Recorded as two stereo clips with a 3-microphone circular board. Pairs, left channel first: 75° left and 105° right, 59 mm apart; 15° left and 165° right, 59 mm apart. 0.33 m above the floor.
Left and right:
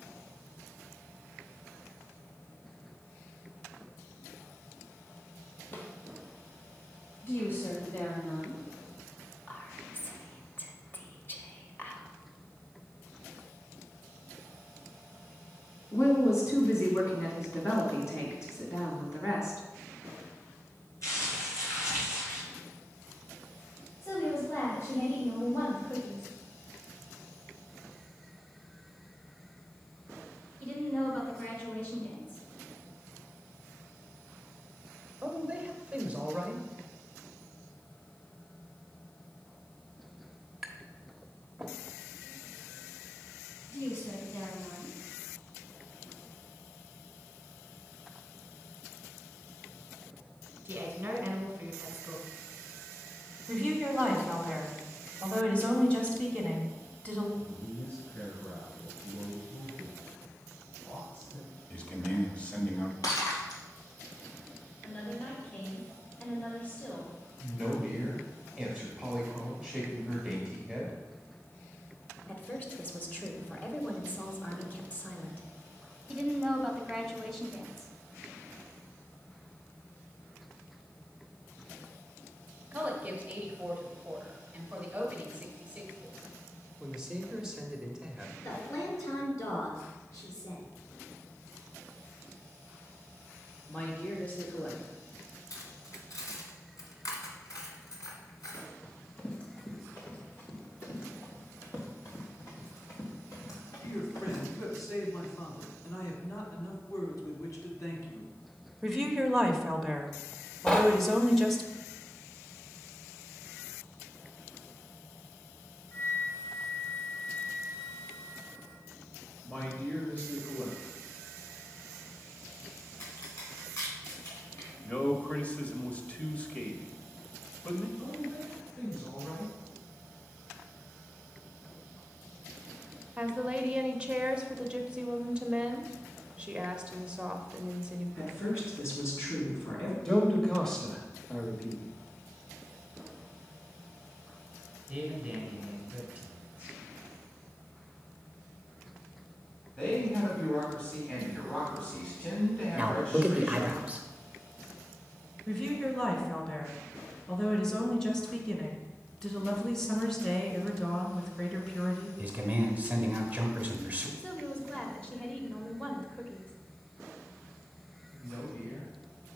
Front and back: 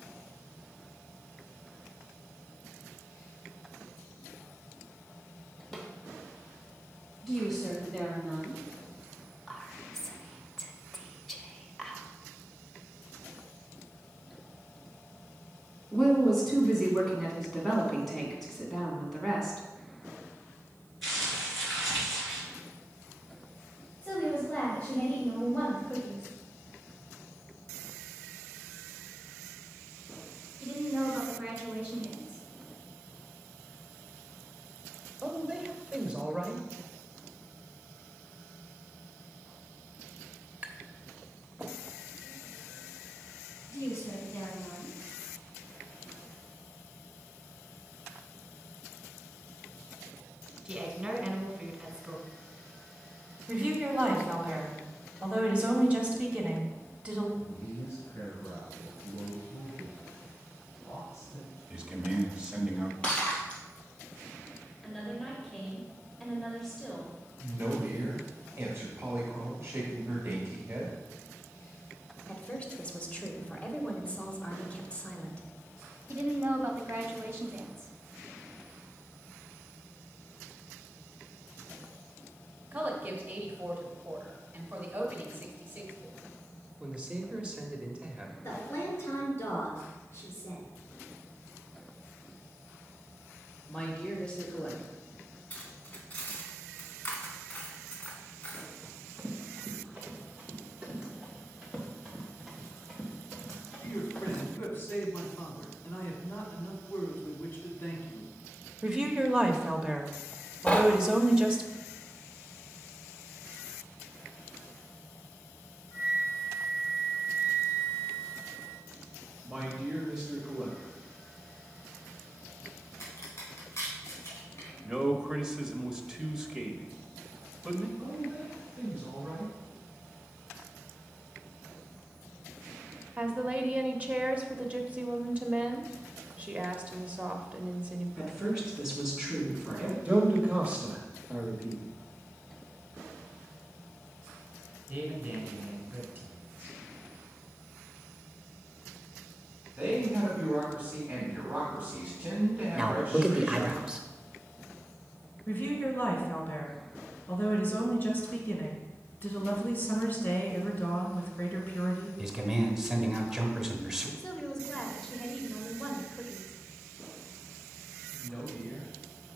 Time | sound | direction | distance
5.7 | a snare drum | 105° left | 1.4 m
7.2 | a woman speaking | 105° left | 1.3 m
9.5 | whispering | 100° left | 1.2 m
15.9 | a woman speaking | 100° left | 3 m
21.0 | crumpling | 100° left | 3.5 m
24.0 | a woman speaking | 70° left | 1.9 m
30.6 | a woman speaking | 130° left | 3 m
35.2 | a man speaking | 140° right | 1.4 m
40.6 | tapping | 175° left | 1.0 m
43.7 | a woman speaking | 45° left | 3.5 m
50.6 | a woman speaking | 110° right | 1.5 m
53.5 | a woman speaking | 135° left | 1.9 m
57.4 | a woman speaking | 25° left | 2 m
61.7 | a man speaking | 130° left | 1.6 m
63.0 | breaking glass | 85° left | 2.5 m
64.8 | a woman speaking | 100° left | 1.5 m
67.4 | a man speaking | 155° left | 1.8 m
72.3 | a woman speaking | 60° left | 1.4 m
76.1 | a woman speaking | 160° left | 1.6 m
82.7 | a woman speaking | 150° right | 1.4 m
86.8 | a man speaking | 170° right | 1.1 m
88.4 | a woman speaking | 60° left | 3.5 m
93.7 | a man speaking | 65° left | 1.3 m
95.5 | cutlery clinking | 75° left | 1.6 m
98.8 | running footsteps | 140° left | 3.5 m
103.8 | a man speaking | 65° left | 2.5 m
108.8 | a woman speaking | 155° left | 0.8 m
110.7 | knocking | 30° left | 1.0 m
115.9 | a flute | 45° left | 3.5 m
119.4 | a man speaking | 120° left | 1.8 m
123.0 | a crack | 55° left | 4 m
124.8 | a man speaking | 125° left | 1.0 m
128.0 | a man speaking | 135° left | 3 m
133.2 | a woman speaking | 155° right | 0.9 m
138.2 | a woman speaking | 115° left | 3.5 m
140.1 | a man speaking | 150° left | 1.0 m
144.9 | a man speaking | 155° right | 1.5 m
149.8 | a man speaking | 140° left | 1.9 m
152.8 | a man speaking | 115° right | 0.8 m
155.5 | a woman speaking | 5° left | 1.6 m
162.2 | a man speaking | 95° right | 1.1 m
164.2 | a woman speaking | 80° left | 1.1 m
168.1 | a man speaking | 85° left | 1.3 m